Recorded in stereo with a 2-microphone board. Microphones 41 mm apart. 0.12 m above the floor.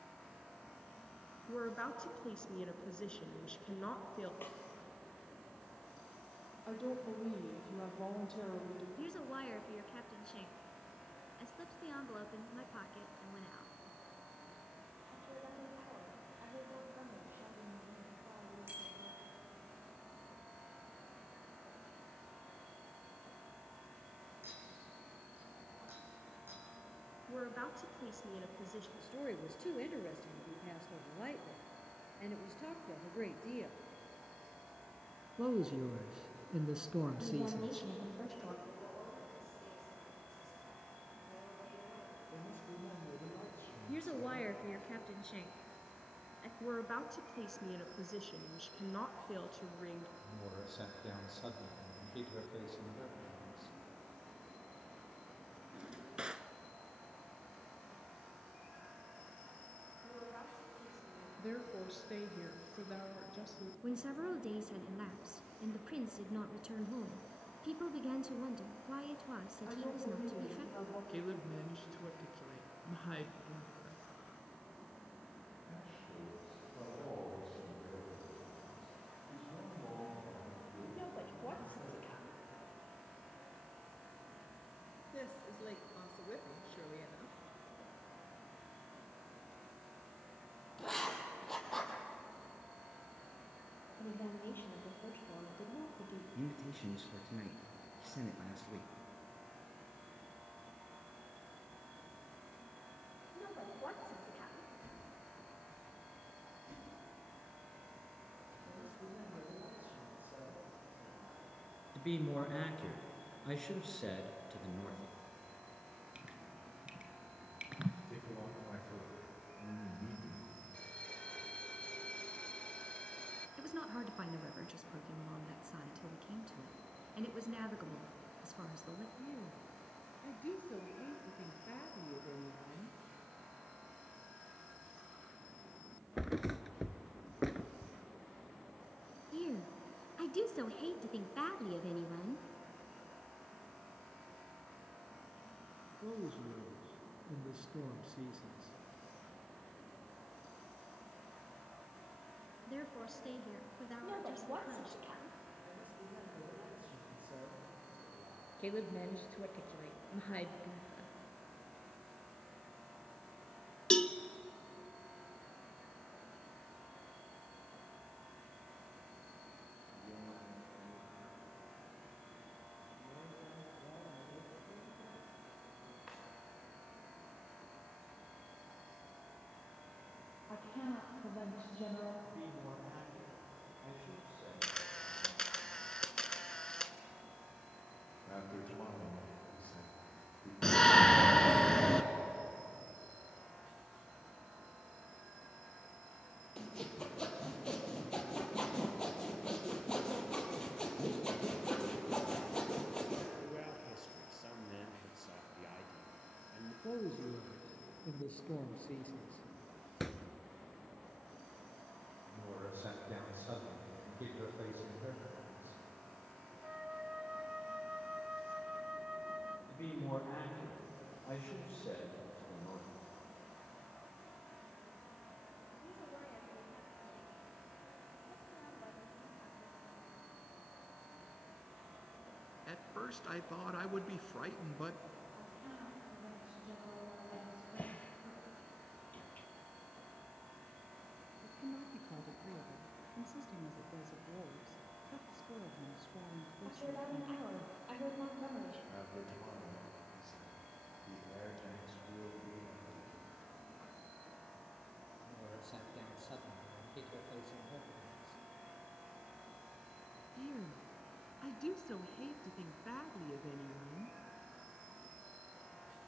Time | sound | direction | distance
1.5 | a woman speaking | 25° left (ahead or behind) | 1.6 m
4.4 | a snare drum | 60° left (ahead or behind) | 2 m
6.7 | a woman speaking | 20° left (ahead or behind) | 3.5 m
9.0 | a woman speaking | 20° left (ahead or behind) | 1.1 m
15.1 | a woman speaking | 65° right (ahead or behind) | 4 m
18.7 | a bicycle bell | 70° right (ahead or behind) | 5.5 m
24.4 | a clink | 75° right (ahead or behind) | 4 m
27.3 | a woman speaking | centre (ahead or behind) | 1.7 m
29.0 | a woman speaking | 20° left (ahead or behind) | 1.7 m
35.4 | a man speaking | 15° right (ahead or behind) | 1.1 m
37.2 | a woman speaking | centre (ahead or behind) | 6 m
38.6 | a woman speaking | 15° left (ahead or behind) | 6.5 m
42.3 | a man speaking | 60° left (ahead or behind) | 4.5 m
43.9 | a woman speaking | 15° left (ahead or behind) | 1.5 m
46.6 | a woman speaking | 5° left (ahead or behind) | 1.1 m
50.2 | a man speaking | centre (ahead or behind) | 4 m
55.7 | a drawer | 25° right (ahead or behind) | 0.7 m
60.0 | a woman speaking | centre (ahead or behind) | 8 m
61.4 | a woman speaking | centre (ahead or behind) | 2 m
63.8 | a woman speaking | 20° right (ahead or behind) | 1.1 m
69.7 | a woman speaking | 40° left (ahead or behind) | 6 m
71.1 | a woman speaking | 15° left (ahead or behind) | 1.4 m
75.7 | a man speaking | 10° left (ahead or behind) | 9.5 m
80.9 | a woman speaking | 40° left (ahead or behind) | 3 m
85.1 | a woman speaking | 30° left (ahead or behind) | 1.5 m
90.8 | writing | 10° left (ahead or behind) | 3 m
94.0 | a woman speaking | 60° left (ahead or behind) | 3.5 m
96.3 | a man speaking | 5° right (ahead or behind) | 1.3 m
103.3 | a woman speaking | 35° left (ahead or behind) | 7.5 m
104.8 | a whoosh | 70° right (ahead or behind) | 7.5 m
108.7 | a man speaking | 45° right (ahead or behind) | 5.5 m
112.0 | a man speaking | 10° left (ahead or behind) | 1.9 m
116.2 | dripping | 25° right (ahead or behind) | 1.2 m
118.1 | a man speaking | 5° left (ahead or behind) | 6.5 m
120.7 | a bell | 25° left (ahead or behind) | 0.9 m
123.6 | a woman speaking | 25° right (ahead or behind) | 1.5 m
129.2 | a woman speaking | 45° left (ahead or behind) | 1.9 m
136.2 | a thud | centre (ahead or behind) | 0.8 m
139.3 | a woman speaking | 20° left (ahead or behind) | 1.1 m
146.0 | a man speaking | 25° right (ahead or behind) | 1.7 m
152.7 | a woman speaking | 5° left (ahead or behind) | 1.5 m
154.0 | a woman speaking | 50° right (ahead or behind) | 3 m
155.7 | a man speaking | 45° right (ahead or behind) | 7 m
158.6 | a woman speaking | 35° left (ahead or behind) | 1.9 m
163.9 | a cowbell | 20° left (ahead or behind) | 0.8 m
169.9 | a man speaking | 50° right (ahead or behind) | 3.5 m
173.0 | a man speaking | 60° left (ahead or behind) | 3 m
176.1 | a drawer | centre (ahead or behind) | 6 m
180.5 | a woman speaking | 40° left (ahead or behind) | 3.5 m
182.2 | a man speaking | 50° right (ahead or behind) | 7 m
184.6 | a camera shutter | 20° left (ahead or behind) | 0.9 m
188.3 | a man speaking | 40° left (ahead or behind) | 5.5 m
190.6 | a shout | 15° left (ahead or behind) | 1.1 m
196.6 | sawing | 20° left (ahead or behind) | 3.5 m
203.4 | a man speaking | 10° right (ahead or behind) | 2.5 m
206.8 | a man speaking | 35° left (ahead or behind) | 2.0 m
210.0 | a thud | 5° left (ahead or behind) | 0.7 m
212.3 | a man speaking | 65° right (ahead or behind) | 6 m
216.6 | a flute | 30° right (ahead or behind) | 0.7 m
219.7 | a man speaking | 80° left | 7 m
225.8 | a woman speaking | 60° left (ahead or behind) | 7.5 m
232.7 | a man speaking | 10° left (ahead or behind) | 1.2 m
235.4 | a woman speaking | 30° right (ahead or behind) | 7.5 m
237.3 | a cupboard door | 40° left (ahead or behind) | 1.4 m
241.4 | a woman speaking | 5° right (ahead or behind) | 1.8 m
246.7 | a woman speaking | 15° right (ahead or behind) | 4 m
248.9 | a man speaking | 10° left (ahead or behind) | 5 m
255.2 | a man speaking | 5° left (ahead or behind) | 4 m
260.4 | a woman speaking | 15° left (ahead or behind) | 1.1 m